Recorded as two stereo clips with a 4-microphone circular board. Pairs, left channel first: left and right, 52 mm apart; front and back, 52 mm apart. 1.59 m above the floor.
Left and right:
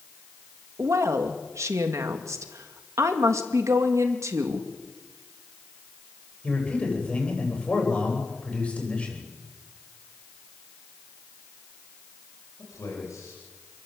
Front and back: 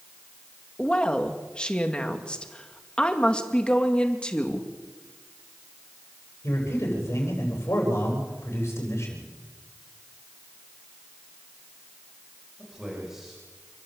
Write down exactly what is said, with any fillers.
"Well," she announced, "I must be going in too." He repeated the thing and before long produced emission. A place.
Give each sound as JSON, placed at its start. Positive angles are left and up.
{"t": 0.8, "sound": "a woman speaking", "azimuth_deg": -70, "distance_m": 2.0}
{"t": 6.4, "sound": "a man speaking", "azimuth_deg": 25, "distance_m": 9.0}
{"t": 12.6, "sound": "a man speaking", "azimuth_deg": 95, "distance_m": 8.0}